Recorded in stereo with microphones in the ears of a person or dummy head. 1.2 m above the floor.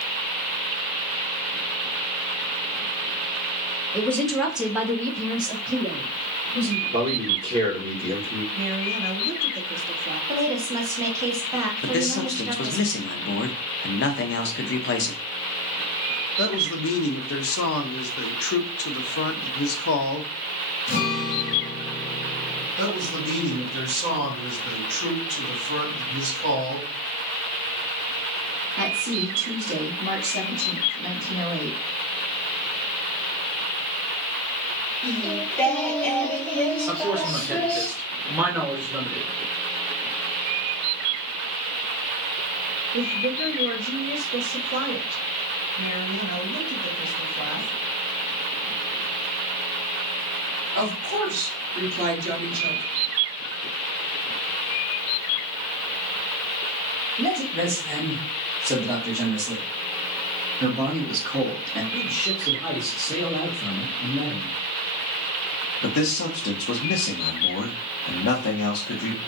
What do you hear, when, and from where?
3.9 s a woman speaking: 10° left (ahead or behind), 0.7 m; by 6.8 s 20° right (ahead or behind), 1.2 m
6.9 s a man speaking: 40° right (ahead or behind), 1.1 m
8.5 s a woman speaking: 35° right (ahead or behind), 0.6 m
10.3 s a woman speaking: 15° right (ahead or behind), 1.1 m
11.8 s a man speaking: 55° left (ahead or behind), 0.6 m
16.4 s a man speaking: 65° left (ahead or behind), 0.6 m
20.9 s a guitar: 65° left (ahead or behind), 1.2 m
22.8 s a man speaking: 60° right (ahead or behind), 1.7 m
28.8 s a woman speaking: 65° right (ahead or behind), 1.1 m
35.0 s singing: 5° left (ahead or behind), 0.6 m
36.9 s a man speaking: 10° right (ahead or behind), 0.8 m
42.9 s a woman speaking: 50° right (ahead or behind), 0.9 m
45.8 s a woman speaking: 70° right (ahead or behind), 1.3 m
50.8 s a woman speaking: 65° right (ahead or behind), 1.6 m
57.2 s a man speaking: 15° right (ahead or behind), 1.2 m
60.6 s a man speaking: 35° right (ahead or behind), 0.8 m
61.9 s a man speaking: centre (ahead or behind), 0.8 m
65.8 s a man speaking: 70° left (ahead or behind), 0.6 m